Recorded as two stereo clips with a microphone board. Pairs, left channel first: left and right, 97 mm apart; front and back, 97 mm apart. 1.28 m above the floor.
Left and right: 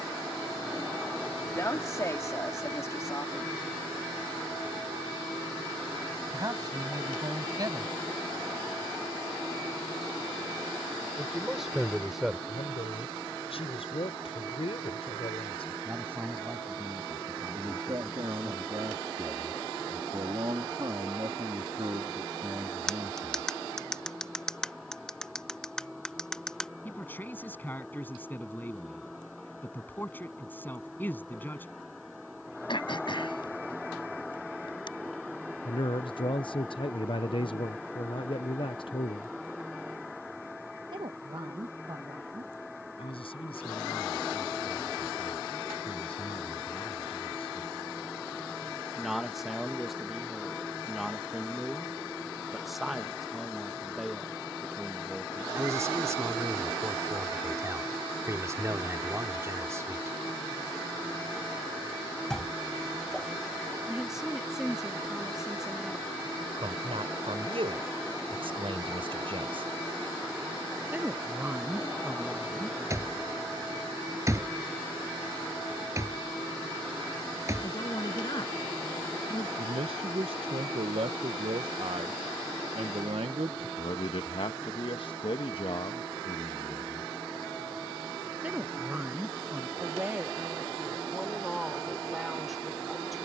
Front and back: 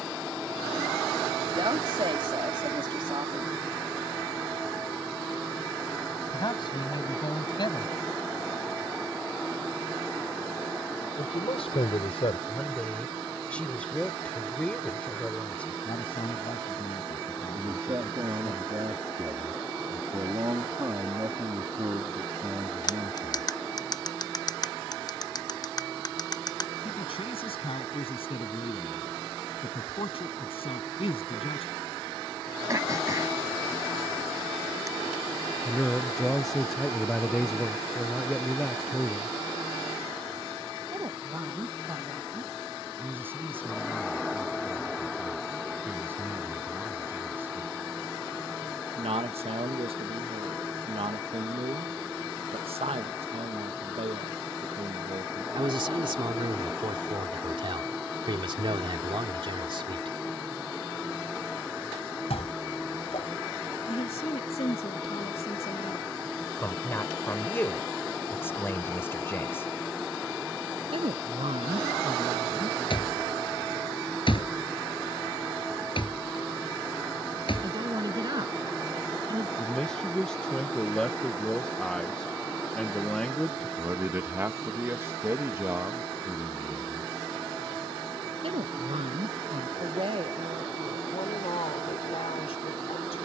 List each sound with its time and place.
1.4 s a woman speaking: 150° left
6.3 s a man speaking: 40° right
11.2 s a man speaking: 5° right
12.5 s a woman speaking: 75° left
15.8 s a man speaking: 20° right
17.5 s a man speaking: 130° right
22.9 s cutlery clinking: 10° left
26.9 s a man speaking: 20° left
32.7 s throat clearing: 125° left
35.6 s a man speaking: 85° left
40.9 s a woman speaking: 125° right
43.0 s a man speaking: 110° left
49.0 s a man speaking: straight behind
55.5 s a man speaking: 150° right
62.3 s dishes clattering: 5° left
63.9 s a woman speaking: 5° right
66.6 s a man speaking: 65° right
70.9 s a woman speaking: 160° right
72.9 s an alarm clock: 30° right
77.6 s a woman speaking: 135° left
79.6 s a man speaking: 80° right
83.8 s a man speaking: 115° left
88.4 s a woman speaking: 165° right
89.8 s a woman speaking: 155° right
91.1 s a woman speaking: straight ahead